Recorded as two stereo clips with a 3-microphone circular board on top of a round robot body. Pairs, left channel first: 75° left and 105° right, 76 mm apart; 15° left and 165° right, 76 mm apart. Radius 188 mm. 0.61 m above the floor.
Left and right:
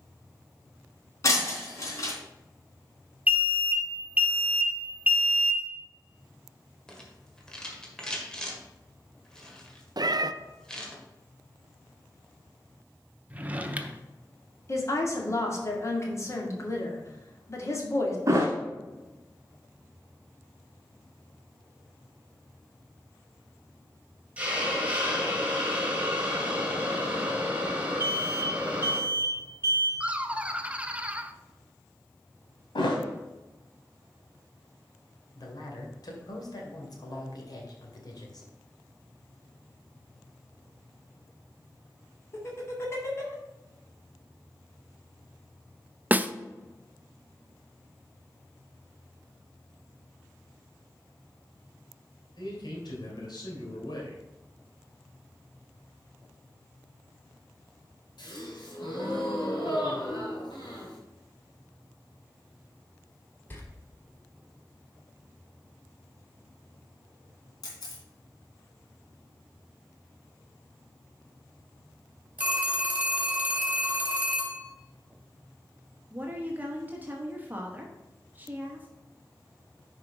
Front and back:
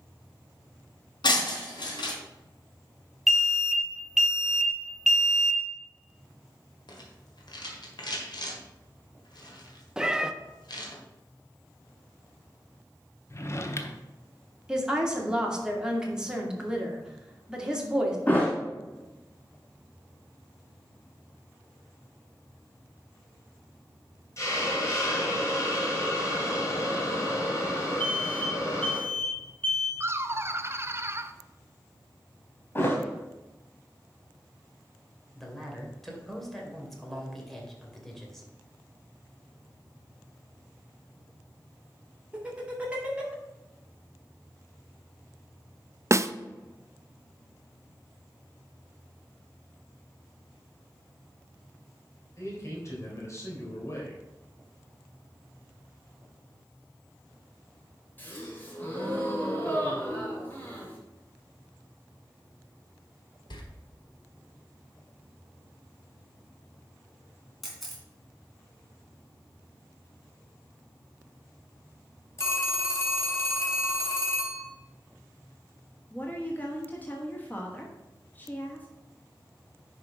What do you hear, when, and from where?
1.2 s breaking glass: 25° left, 3.5 m
3.3 s an alarm: 85° right, 1.6 m
6.9 s a rattle: 5° right, 1.8 m
10.0 s a cat meowing: 85° right, 0.6 m
13.3 s a drawer: 35° right, 0.9 m
14.7 s a woman speaking: 115° left, 2.5 m
18.3 s a thud: 55° right, 1.3 m
24.4 s a hiss: 35° right, 1.9 m
28.0 s an alarm: 50° right, 3 m
30.0 s laughter: 165° right, 1.1 m
32.8 s a thud: 75° left, 2 m
35.4 s a man speaking: 100° left, 2.5 m
42.3 s laughter: 125° left, 3 m
46.1 s a snare drum: 160° right, 0.7 m
52.4 s a man speaking: 65° left, 3.5 m
58.2 s a gasp: 80° left, 2.5 m
63.5 s a door slam: 10° left, 1.8 m
67.6 s a camera shutter: 105° left, 2.5 m
72.4 s a phone ringing: 35° right, 2.5 m
76.1 s a woman speaking: 45° right, 1.5 m